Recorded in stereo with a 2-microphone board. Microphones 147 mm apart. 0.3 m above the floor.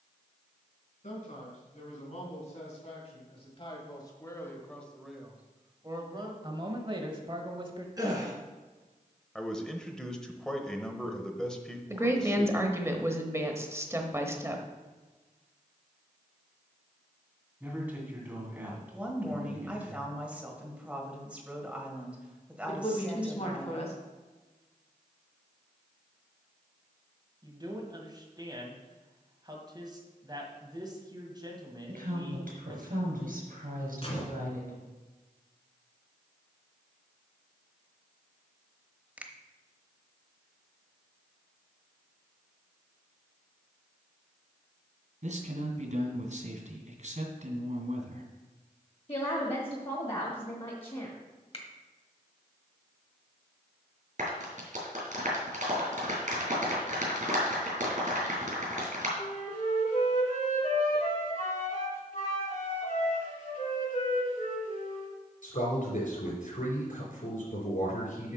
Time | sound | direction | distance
1.0 | a man speaking | 60° left (ahead or behind) | 3 m
6.4 | a man speaking | 35° right (ahead or behind) | 1.1 m
8.0 | a gasp | 25° right (ahead or behind) | 2 m
9.3 | a man speaking | 5° left (ahead or behind) | 0.9 m
11.9 | a woman speaking | 20° right (ahead or behind) | 1.0 m
17.6 | a man speaking | 10° right (ahead or behind) | 2.5 m
18.9 | a woman speaking | 10° right (ahead or behind) | 1.7 m
22.7 | a woman speaking | 50° left (ahead or behind) | 2 m
27.4 | a man speaking | 30° right (ahead or behind) | 1.8 m
31.9 | a woman speaking | 75° right (ahead or behind) | 4 m
34.0 | a gunshot | 40° left (ahead or behind) | 2.0 m
39.2 | a finger snap | 10° right (ahead or behind) | 0.8 m
45.2 | a man speaking | 60° right (ahead or behind) | 2 m
49.1 | a woman speaking | 40° left (ahead or behind) | 1.5 m
51.5 | a finger snap | 40° left (ahead or behind) | 1.6 m
54.2 | a clap | 60° right (ahead or behind) | 3 m
59.2 | a flute | 65° left (ahead or behind) | 2.5 m
65.4 | a man speaking | 65° left (ahead or behind) | 4.5 m